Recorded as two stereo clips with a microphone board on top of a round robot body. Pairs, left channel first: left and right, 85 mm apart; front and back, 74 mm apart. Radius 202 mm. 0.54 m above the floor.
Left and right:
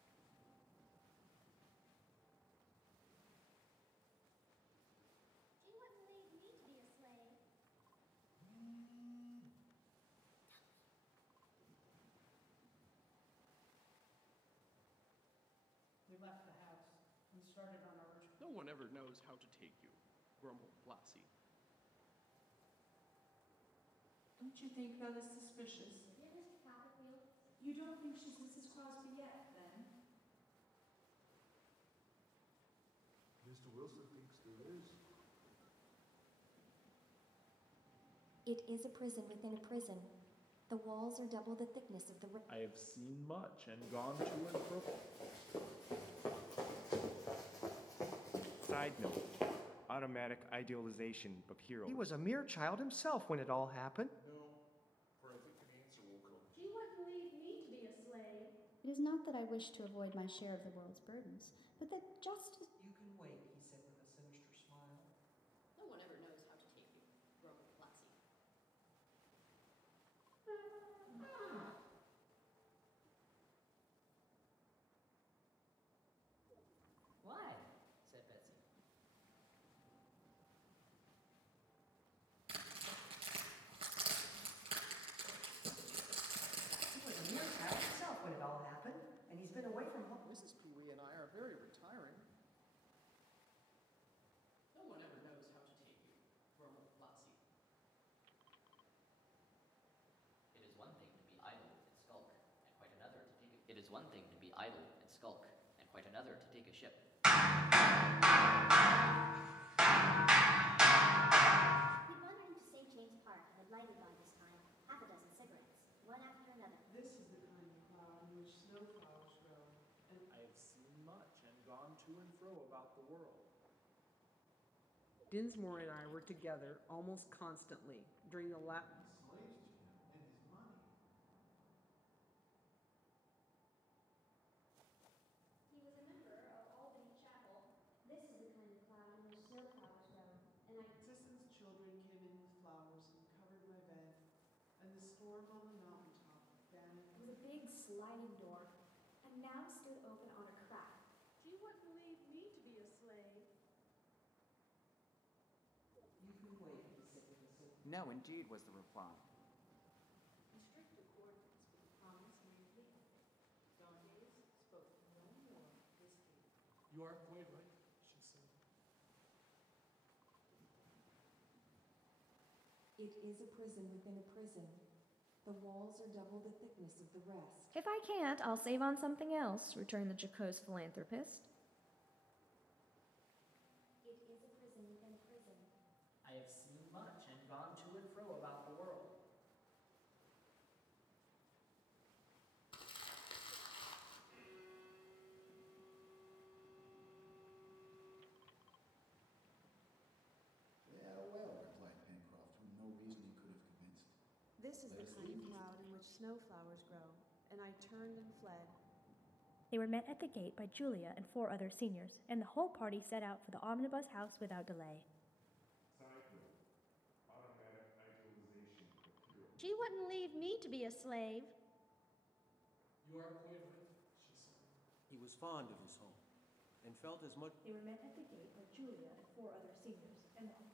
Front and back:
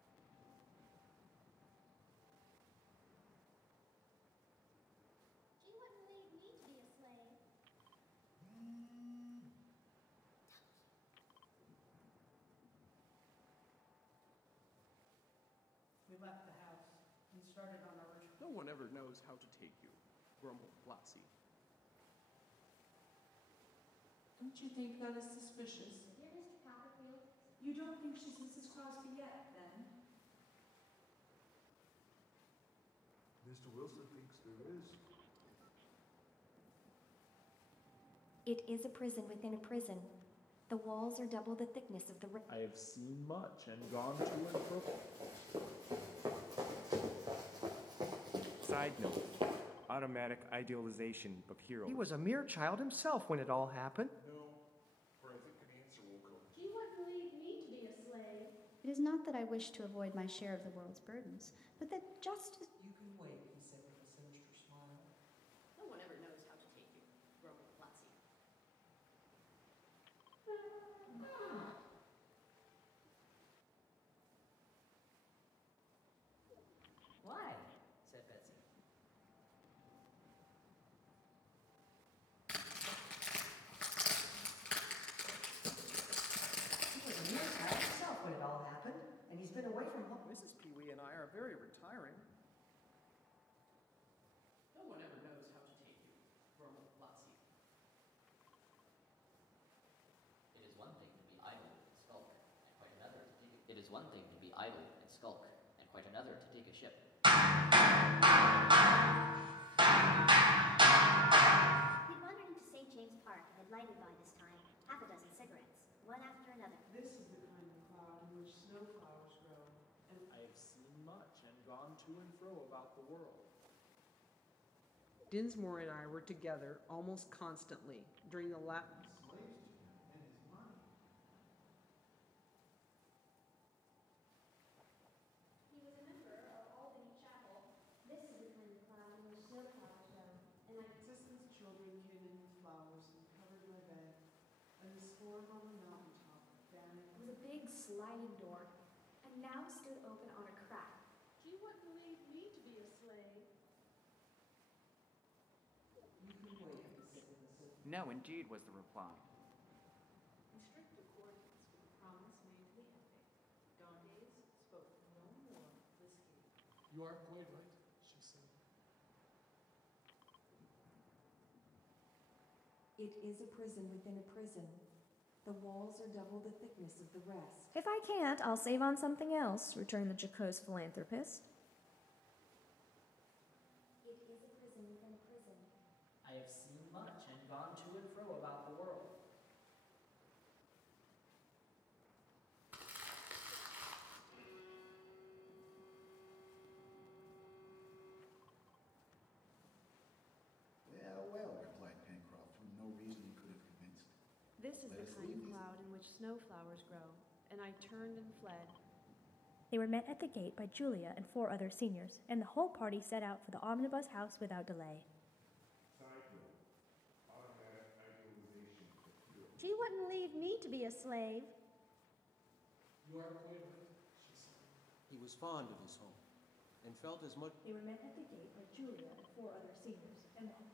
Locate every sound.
5.6 s a woman speaking: 155° right, 2.5 m
8.4 s a phone buzzing: 95° left, 2 m
10.5 s whispering: 30° left, 1.6 m
16.1 s a man speaking: 60° left, 6.5 m
18.4 s a woman speaking: 15° right, 0.8 m
24.4 s a woman speaking: 20° left, 5 m
26.0 s a woman speaking: 55° left, 4.5 m
27.6 s a woman speaking: 75° left, 8 m
33.4 s a man speaking: 45° right, 2.5 m
38.5 s a woman speaking: 70° right, 1.4 m
42.5 s a man speaking: 15° left, 0.9 m
43.8 s running footsteps: 130° left, 5.5 m; by 49.6 s 175° right, 0.8 m
48.6 s a man speaking: 150° left, 0.8 m
51.9 s a man speaking: 145° left, 0.7 m
54.2 s a man speaking: 50° left, 3.5 m
56.5 s a woman speaking: 25° left, 3 m
58.8 s a woman speaking: 80° left, 1.0 m
62.8 s a woman speaking: 165° left, 4 m
65.8 s a woman speaking: 65° left, 2.5 m
70.5 s a squeak: 5° left, 0.6 m
77.2 s a man speaking: 50° right, 2 m
82.5 s tearing paper: 80° right, 3 m
86.9 s a man speaking: 20° left, 4.5 m
90.2 s a man speaking: 65° right, 1.2 m
94.7 s a woman speaking: 120° left, 5.5 m
100.5 s a man speaking: 155° left, 4.5 m
103.7 s a man speaking: 5° right, 2.5 m
107.2 s hammering: 175° right, 1.8 m
112.1 s a woman speaking: 50° right, 3 m
116.9 s a woman speaking: 105° left, 7 m
120.3 s a man speaking: 35° right, 1.9 m
125.3 s a woman speaking: 55° left, 0.9 m
128.9 s a man speaking: 70° left, 7 m
135.7 s a woman speaking: 75° left, 8 m
138.0 s a woman speaking: 130° left, 3.5 m
141.0 s a woman speaking: 120° left, 6.5 m
147.2 s a woman speaking: 80° left, 3 m
151.4 s a woman speaking: 30° left, 2 m
156.2 s a woman speaking: 135° left, 6 m
157.8 s a woman speaking: 115° left, 0.8 m
160.5 s a woman speaking: 65° left, 3.5 m
166.9 s a man speaking: 155° right, 1.9 m
173.0 s a woman speaking: 50° right, 1.5 m
177.8 s a woman speaking: 30° right, 0.7 m
184.0 s a woman speaking: 10° left, 3.5 m
186.2 s a man speaking: 30° left, 5 m
192.7 s crumpling: 110° left, 1.6 m
194.3 s a violin: straight ahead, 3 m
200.8 s a man speaking: 70° right, 4 m
204.6 s a woman speaking: 115° right, 1.3 m
209.7 s a woman speaking: 35° left, 0.6 m
215.9 s a man speaking: 135° left, 5 m
219.6 s a woman speaking: 170° left, 0.9 m
223.0 s a man speaking: 140° left, 9 m
225.1 s a man speaking: 30° left, 1.1 m
227.6 s a woman speaking: 20° right, 2.5 m